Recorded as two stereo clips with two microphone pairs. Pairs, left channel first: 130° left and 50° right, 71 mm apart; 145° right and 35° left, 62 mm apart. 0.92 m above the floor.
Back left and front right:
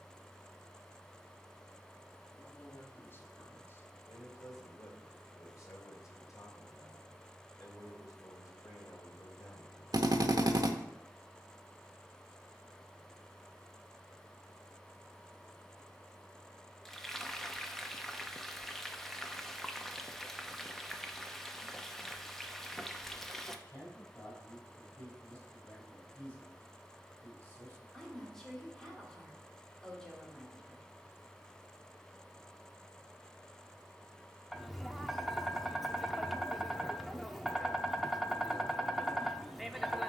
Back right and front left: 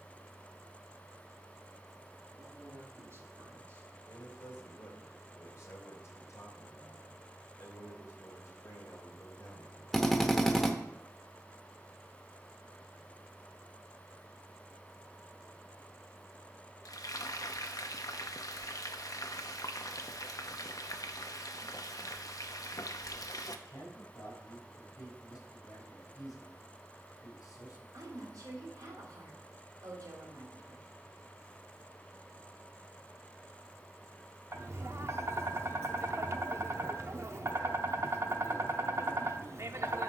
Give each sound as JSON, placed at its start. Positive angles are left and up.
{"t": 2.4, "sound": "a man speaking", "azimuth_deg": 75, "distance_m": 1.8}
{"t": 4.1, "sound": "a man speaking", "azimuth_deg": 170, "distance_m": 3.0}
{"t": 9.9, "sound": "a drill", "azimuth_deg": -60, "distance_m": 1.0}
{"t": 16.9, "sound": "frying", "azimuth_deg": -145, "distance_m": 0.7}
{"t": 23.7, "sound": "a man speaking", "azimuth_deg": -170, "distance_m": 4.5}
{"t": 27.9, "sound": "a woman speaking", "azimuth_deg": 45, "distance_m": 2.5}
{"t": 34.5, "sound": "tapping", "azimuth_deg": 30, "distance_m": 0.6}